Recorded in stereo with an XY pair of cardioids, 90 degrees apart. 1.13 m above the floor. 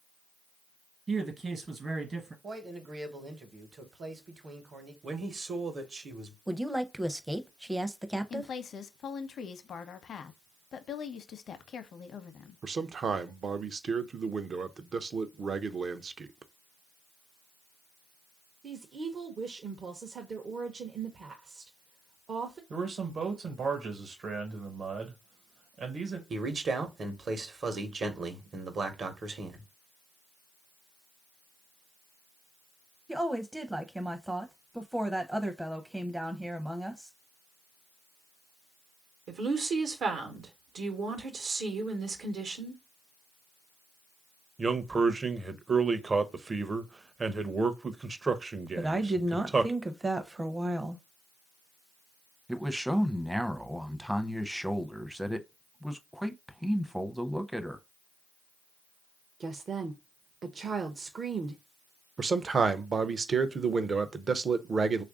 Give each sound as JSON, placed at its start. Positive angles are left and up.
{"t": 1.1, "sound": "a man speaking", "azimuth_deg": -45, "distance_m": 1.3}
{"t": 2.4, "sound": "a man speaking", "azimuth_deg": -50, "distance_m": 1.1}
{"t": 5.0, "sound": "a man speaking", "azimuth_deg": -55, "distance_m": 1.0}
{"t": 6.5, "sound": "a woman speaking", "azimuth_deg": -10, "distance_m": 0.6}
{"t": 8.3, "sound": "a woman speaking", "azimuth_deg": 60, "distance_m": 0.6}
{"t": 12.6, "sound": "a man speaking", "azimuth_deg": -50, "distance_m": 0.5}
{"t": 18.6, "sound": "a woman speaking", "azimuth_deg": -50, "distance_m": 0.7}
{"t": 22.7, "sound": "a man speaking", "azimuth_deg": -65, "distance_m": 1.2}
{"t": 26.3, "sound": "a man speaking", "azimuth_deg": -55, "distance_m": 1.0}
{"t": 33.1, "sound": "a woman speaking", "azimuth_deg": -15, "distance_m": 0.6}
{"t": 39.3, "sound": "a woman speaking", "azimuth_deg": -70, "distance_m": 1.0}
{"t": 44.6, "sound": "a man speaking", "azimuth_deg": -35, "distance_m": 0.6}
{"t": 48.8, "sound": "a woman speaking", "azimuth_deg": -25, "distance_m": 0.6}
{"t": 52.5, "sound": "a man speaking", "azimuth_deg": -5, "distance_m": 0.6}
{"t": 59.4, "sound": "a woman speaking", "azimuth_deg": -45, "distance_m": 0.6}
{"t": 62.2, "sound": "a man speaking", "azimuth_deg": -45, "distance_m": 0.6}